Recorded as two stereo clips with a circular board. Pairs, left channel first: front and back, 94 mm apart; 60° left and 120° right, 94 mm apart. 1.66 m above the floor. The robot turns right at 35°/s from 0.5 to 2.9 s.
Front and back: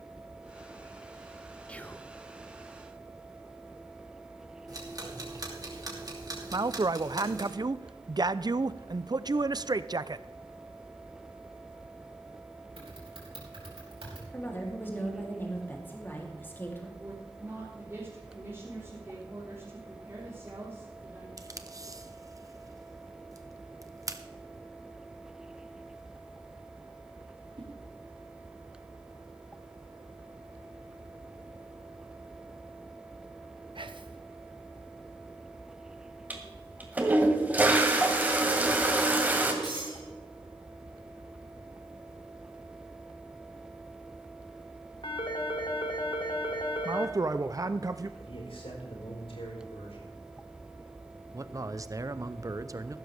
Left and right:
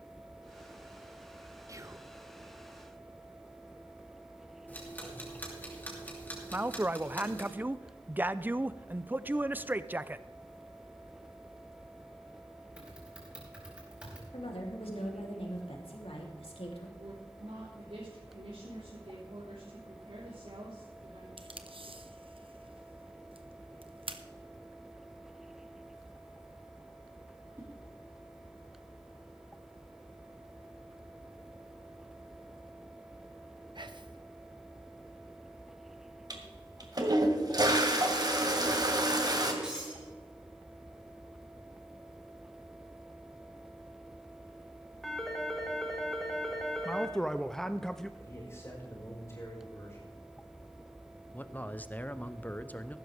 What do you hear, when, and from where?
1.7 s whispering: 75° right, 0.6 m; by 2.1 s 60° right, 0.6 m
4.7 s ticking: 130° left, 3 m
6.5 s a woman speaking: straight behind, 0.5 m
12.8 s typing on a keyboard: 165° left, 5 m
14.3 s a woman speaking: 70° left, 3 m
17.0 s a woman speaking: 115° right, 4 m
21.4 s tape being pulled: 130° right, 1.0 m
27.6 s a whoosh: straight behind, 4 m
33.8 s whispering: 155° right, 0.7 m
36.3 s a toilet flushing: 115° right, 1.9 m
39.6 s breaking glass: 40° right, 7.5 m
45.0 s a phone ringing: 25° right, 1.8 m
46.9 s a woman speaking: 145° left, 0.5 m
48.2 s a man speaking: straight ahead, 5.5 m
51.3 s a man speaking: 130° left, 0.7 m